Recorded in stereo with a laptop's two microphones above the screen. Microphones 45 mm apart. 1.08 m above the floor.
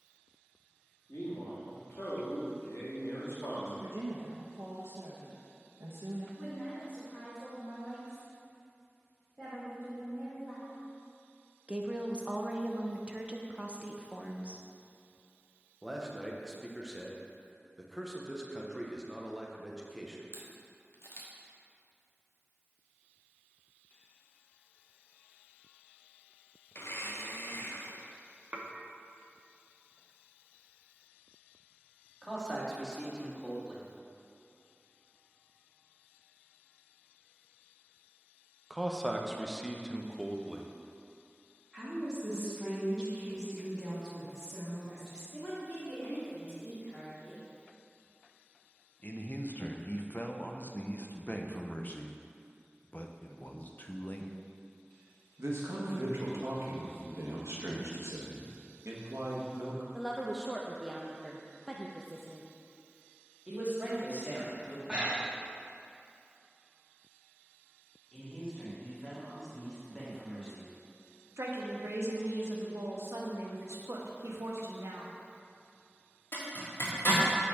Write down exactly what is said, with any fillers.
Meanwhile, Toad, getting near his father, again fall started, and soon with that surprise over my legs, that I would never laugh. Gabriel was already among the turgid prostate forms. Last night, the speaker said, "The curse of this country is not a lack of education." Cossacks received him coldly. Cossacks received him coldly. How was this strange case to be dealt with so much? He wouldn't give you anything to eat, hardly. In his turn, he fell on his knees to beg for mercy, but it was too late. This confidential talking, they know strangely said, implied no. The lover was short with the onlooker, but he persisted. He would strengthen Sarah with back. In his turn, he fell on his knees to beg for mercy. Striking the raised knees of the bull suddenly with his foot, he forced him down.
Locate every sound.
1.1 s a man speaking: 80° left, 2 m
3.8 s a woman speaking: 70° right (ahead or behind), 1.0 m
6.4 s a woman speaking: 30° left (ahead or behind), 1.7 m
11.7 s a woman speaking: 25° right (ahead or behind), 0.8 m
15.8 s a man speaking: 5° right (ahead or behind), 0.8 m
20.3 s a camera shutter: 65° left (ahead or behind), 1.0 m
26.7 s a blender: 60° left (ahead or behind), 0.6 m
28.5 s dishes clattering: 30° right (ahead or behind), 0.9 m
32.2 s a man speaking: 10° left (ahead or behind), 2.5 m
38.7 s a man speaking: 10° left (ahead or behind), 0.5 m
41.7 s a woman speaking: 15° right (ahead or behind), 2 m
45.3 s a woman speaking: 35° left (ahead or behind), 2 m
49.0 s a man speaking: 40° left (ahead or behind), 0.5 m
55.4 s a man speaking: 70° right (ahead or behind), 1.3 m
59.9 s a woman speaking: centre (ahead or behind), 0.6 m
63.5 s a man speaking: 30° right (ahead or behind), 2.0 m
64.9 s breathing: 20° right (ahead or behind), 1.1 m
68.1 s a man speaking: 20° left (ahead or behind), 2.0 m
71.4 s a woman speaking: 70° right (ahead or behind), 1.2 m
76.3 s a zipper: 55° left (ahead or behind), 2.5 m